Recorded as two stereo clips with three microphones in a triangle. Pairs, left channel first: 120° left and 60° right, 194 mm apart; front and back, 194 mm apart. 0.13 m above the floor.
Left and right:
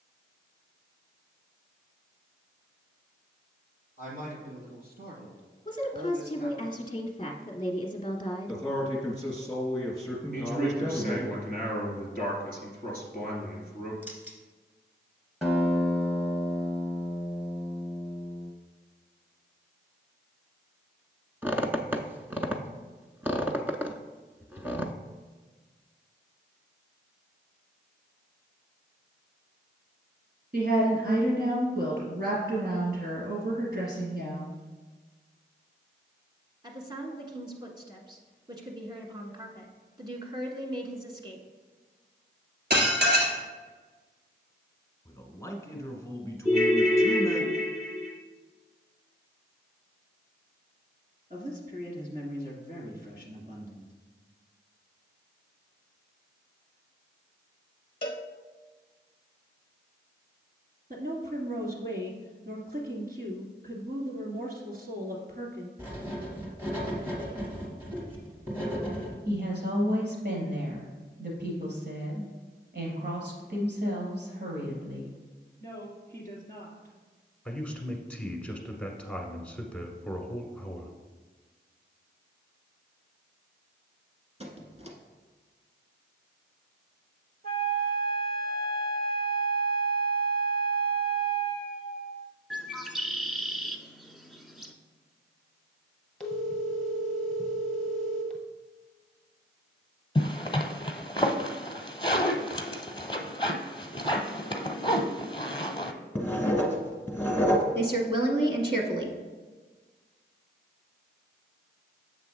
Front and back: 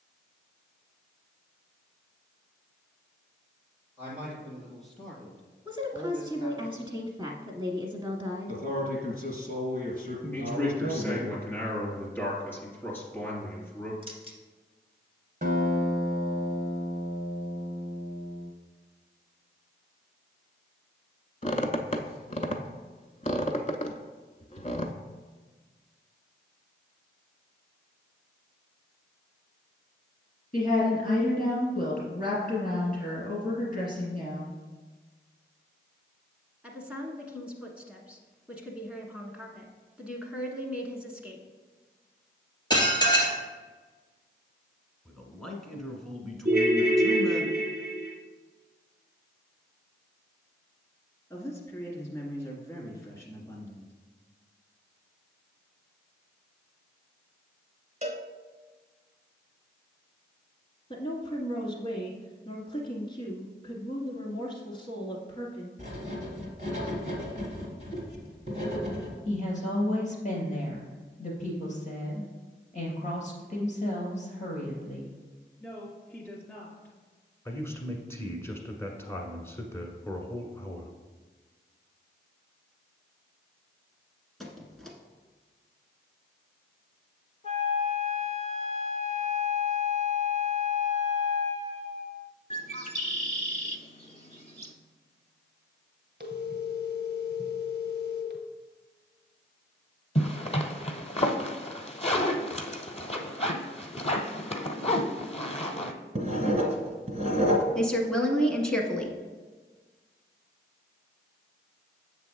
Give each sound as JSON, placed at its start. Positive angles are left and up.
{"t": 4.0, "sound": "a man speaking", "azimuth_deg": -100, "distance_m": 3.0}
{"t": 5.7, "sound": "a woman speaking", "azimuth_deg": 125, "distance_m": 1.1}
{"t": 8.5, "sound": "a man speaking", "azimuth_deg": -150, "distance_m": 2.5}
{"t": 10.3, "sound": "a man speaking", "azimuth_deg": -75, "distance_m": 2.5}
{"t": 14.0, "sound": "keys jangling", "azimuth_deg": -135, "distance_m": 1.3}
{"t": 15.4, "sound": "a guitar", "azimuth_deg": -150, "distance_m": 1.6}
{"t": 21.4, "sound": "a squeak", "azimuth_deg": 15, "distance_m": 0.6}
{"t": 30.5, "sound": "a woman speaking", "azimuth_deg": -35, "distance_m": 3.0}
{"t": 36.6, "sound": "a woman speaking", "azimuth_deg": -100, "distance_m": 1.2}
{"t": 42.7, "sound": "dishes clattering", "azimuth_deg": -65, "distance_m": 1.9}
{"t": 45.0, "sound": "a man speaking", "azimuth_deg": 85, "distance_m": 1.1}
{"t": 46.5, "sound": "a ringtone", "azimuth_deg": -150, "distance_m": 2.0}
{"t": 51.3, "sound": "a man speaking", "azimuth_deg": -70, "distance_m": 1.9}
{"t": 58.0, "sound": "a cowbell", "azimuth_deg": 160, "distance_m": 0.7}
{"t": 60.9, "sound": "a woman speaking", "azimuth_deg": -55, "distance_m": 1.5}
{"t": 65.8, "sound": "writing", "azimuth_deg": -140, "distance_m": 2.5}
{"t": 69.2, "sound": "a woman speaking", "azimuth_deg": -45, "distance_m": 3.0}
{"t": 75.6, "sound": "a woman speaking", "azimuth_deg": -80, "distance_m": 2.5}
{"t": 77.5, "sound": "a man speaking", "azimuth_deg": 50, "distance_m": 1.1}
{"t": 84.4, "sound": "a squeak", "azimuth_deg": -90, "distance_m": 1.2}
{"t": 87.4, "sound": "a flute", "azimuth_deg": -45, "distance_m": 0.5}
{"t": 92.5, "sound": "a bird", "azimuth_deg": 30, "distance_m": 0.7}
{"t": 96.2, "sound": "a phone ringing", "azimuth_deg": -155, "distance_m": 1.3}
{"t": 100.2, "sound": "a zipper", "azimuth_deg": 55, "distance_m": 0.8}
{"t": 106.2, "sound": "writing", "azimuth_deg": -170, "distance_m": 1.3}
{"t": 107.8, "sound": "a woman speaking", "azimuth_deg": -80, "distance_m": 1.2}